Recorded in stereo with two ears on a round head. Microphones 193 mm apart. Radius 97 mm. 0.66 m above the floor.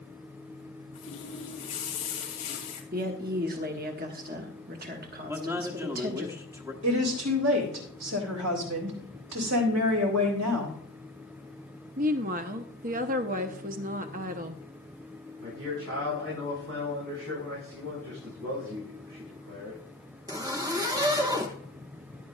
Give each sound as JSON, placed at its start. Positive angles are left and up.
{"t": 0.9, "sound": "a running tap", "side_deg": 35, "distance_m": 2.5}
{"t": 2.9, "sound": "a woman speaking", "side_deg": -45, "distance_m": 1.3}
{"t": 5.3, "sound": "a man speaking", "side_deg": -15, "distance_m": 1.2}
{"t": 6.8, "sound": "a woman speaking", "side_deg": -75, "distance_m": 4.0}
{"t": 12.0, "sound": "a woman speaking", "side_deg": -40, "distance_m": 0.7}
{"t": 15.4, "sound": "a man speaking", "side_deg": -70, "distance_m": 6.5}
{"t": 20.3, "sound": "a zipper", "side_deg": -15, "distance_m": 0.9}